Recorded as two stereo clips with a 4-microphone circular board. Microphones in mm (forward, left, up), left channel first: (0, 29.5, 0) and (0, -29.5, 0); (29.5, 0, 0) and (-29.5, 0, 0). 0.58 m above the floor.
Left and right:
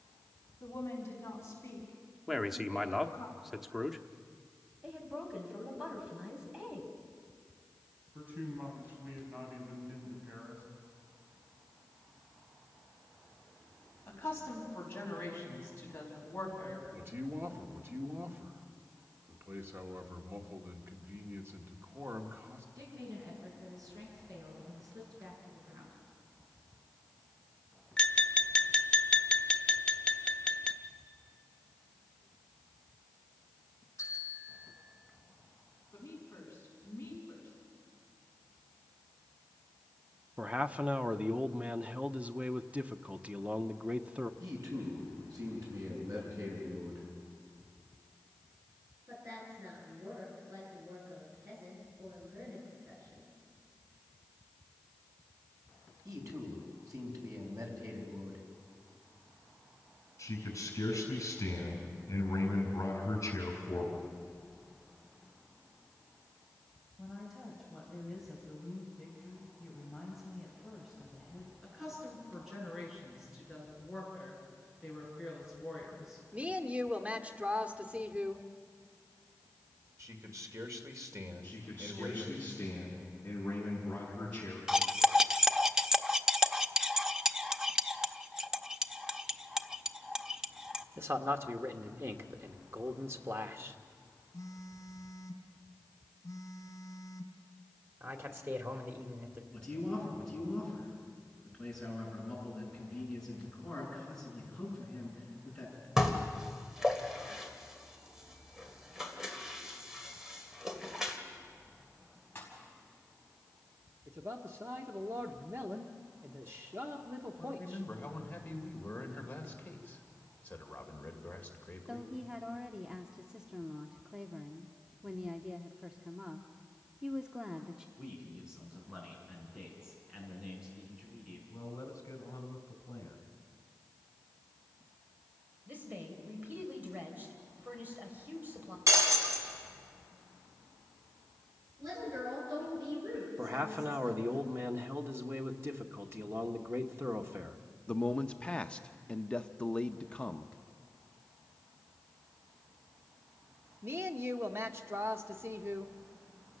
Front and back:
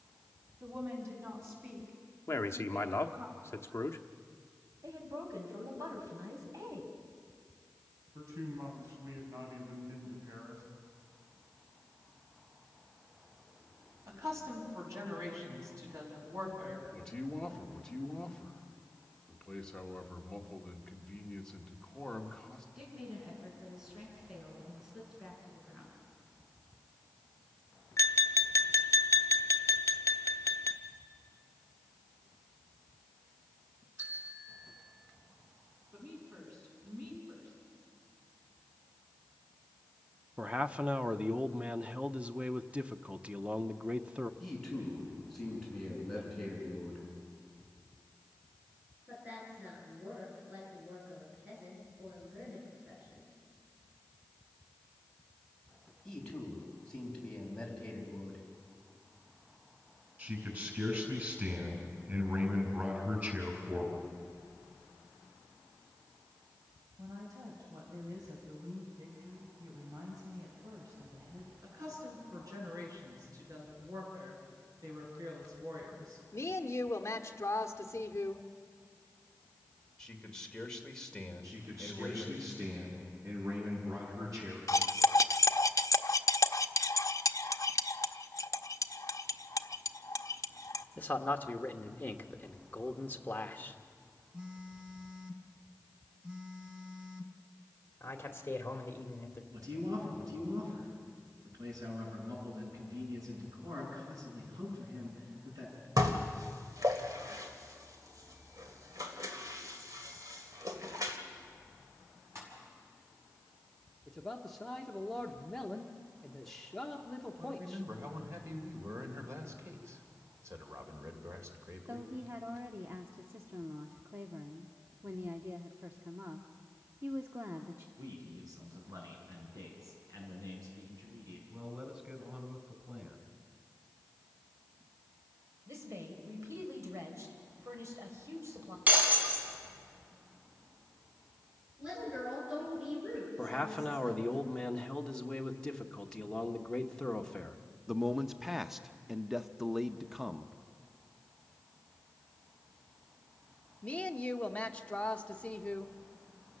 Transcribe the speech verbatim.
The woman did not speak. "Where is he, my love?" said Scrooge. "They had broken from the butterfly's egg." "For two months we have not even been to Paris." Accustomed for generations to desert warfare. "What do you offer? What do you offer?" The place, however, muffled in convenience and decorum, cost... Dick made an effort, but his strength failed, and he slipped back to the ground. But me first, me first. For half an hour the old man held his way with difficulty along the great thoroughfare. He, too, seemed to be in a meditative mood. But that's not work like the work of a peasant or a learned profession. He, too, seemed to be in a meditative mood. She could scarcely stand, and Raymond brought her chair forward. When I touch what there is of Duluth victory, it reminds me at first of the head. Accustomed for generations to desert warfare, they were fearless warriors. Me and you will match draws to see who... She could scarcely stand. She could scarcely stand, and Raymond brought her chair forward. This ought not to be written in ink, but in golden splash. I can't stay at home in the evening if the... What do you offer? What do you offer? The place, however, muffled in convenience and decorum, constantly hung for him with that... It's about the size of a large melon, and the sharp little points. I remember how unhappy we were in her last case, said a robin redbreast gravely. Though he had already asked his sister-in-law to Clavering, when the idea had first come up, he was glad that she... We can use some of money and dates, and the names of the intermediate. Well, let us get on with the plan. This bay, repeatedly dredged, furnished a huge supply... Little girl, don't be rude. For half an hour the old man held his way with difficulty along the great thoroughfare. The moments passed, and death delayed to come. Me and you will match draws to see who...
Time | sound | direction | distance
0.6 | a woman speaking | 140° left | 5 m
2.3 | a man speaking | 5° right | 0.8 m
4.8 | a woman speaking | 160° right | 3.5 m
8.2 | a man speaking | 145° right | 5 m
14.1 | a woman speaking | 150° left | 5 m
16.9 | a man speaking | 70° right | 1.5 m
22.8 | a woman speaking | 100° right | 6 m
28.0 | tapping | 20° left | 0.9 m
34.0 | a bell | 130° left | 6 m
35.9 | a woman speaking | 150° left | 6 m
40.4 | a man speaking | 130° right | 0.7 m
44.4 | a man speaking | 85° right | 7 m
49.1 | a woman speaking | 120° right | 8.5 m
56.0 | a man speaking | 75° right | 4 m
60.2 | a man speaking | 125° left | 5 m
67.0 | a woman speaking | 175° right | 4 m
71.6 | a woman speaking | 170° right | 7 m
76.3 | a woman speaking | 25° right | 1.1 m
80.0 | a man speaking | 75° right | 2 m
81.4 | a man speaking | 160° left | 6 m
84.7 | cutlery clinking | 10° right | 0.6 m
91.0 | a man speaking | 55° right | 1.1 m
94.3 | a phone buzzing | 110° left | 2 m
98.0 | a man speaking | 50° right | 1.9 m
99.5 | a man speaking | 170° left | 8 m
106.0 | dishes clattering | 170° right | 1.9 m
112.3 | a pop | 150° left | 5 m
114.1 | a man speaking | 80° right | 1.0 m
117.4 | a man speaking | 150° left | 2.5 m
121.9 | a woman speaking | 160° right | 0.9 m
128.0 | a man speaking | 165° right | 5.5 m
131.5 | a man speaking | 115° left | 3.5 m
135.7 | a woman speaking | 145° right | 3.5 m
138.9 | breaking glass | 115° right | 3.5 m
141.8 | a woman speaking | 105° right | 10 m
143.4 | a man speaking | 65° right | 1.2 m
147.9 | a man speaking | 100° left | 0.6 m
153.8 | a woman speaking | 60° right | 1.0 m